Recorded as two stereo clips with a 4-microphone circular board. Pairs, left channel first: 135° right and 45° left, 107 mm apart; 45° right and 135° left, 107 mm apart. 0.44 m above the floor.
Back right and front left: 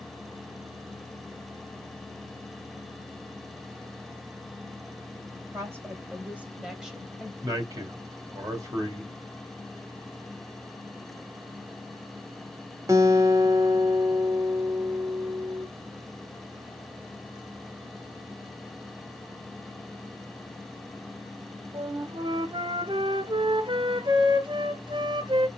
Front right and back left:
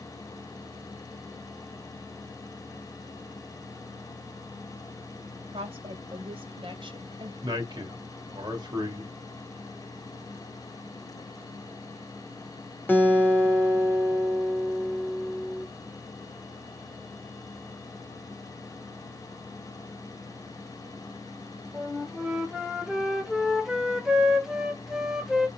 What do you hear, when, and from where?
5.4 s a woman speaking: 110° left, 2.5 m; by 7.3 s 140° left, 1.6 m
7.4 s a man speaking: 95° left, 2.0 m
12.9 s a guitar: 15° left, 1.3 m
21.7 s a flute: 50° left, 0.9 m